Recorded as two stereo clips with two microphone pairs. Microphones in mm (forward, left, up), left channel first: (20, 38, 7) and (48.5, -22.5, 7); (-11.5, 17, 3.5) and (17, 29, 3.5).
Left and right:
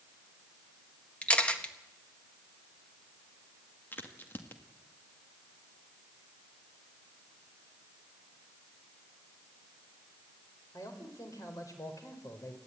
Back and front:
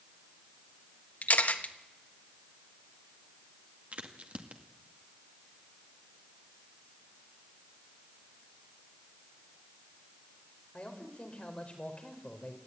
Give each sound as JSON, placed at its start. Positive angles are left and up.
{"t": 1.2, "sound": "a camera shutter", "azimuth_deg": -175, "distance_m": 1.6}
{"t": 3.9, "sound": "a crack", "azimuth_deg": 60, "distance_m": 2.0}
{"t": 10.7, "sound": "a man speaking", "azimuth_deg": 150, "distance_m": 5.0}